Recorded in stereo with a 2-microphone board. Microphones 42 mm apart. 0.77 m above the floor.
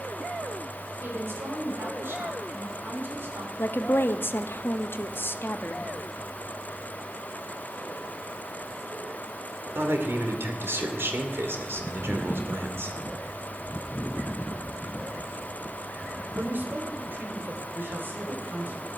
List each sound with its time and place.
1.0 s a woman speaking: 65° right (ahead or behind), 5 m
3.6 s a woman speaking: 65° left (ahead or behind), 0.8 m
9.8 s a man speaking: 70° right (ahead or behind), 2.5 m
16.4 s a man speaking: 50° right (ahead or behind), 3 m
17.8 s a man speaking: 55° right (ahead or behind), 4 m